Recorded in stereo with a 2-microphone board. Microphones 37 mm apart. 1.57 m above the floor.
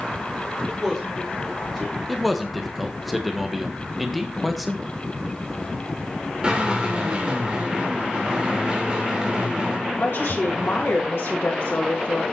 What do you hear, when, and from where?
0.7 s a man speaking: centre (ahead or behind), 4 m
2.1 s a man speaking: centre (ahead or behind), 1.3 m
6.4 s a drill: 25° right (ahead or behind), 3.5 m
10.0 s a woman speaking: 85° left, 3 m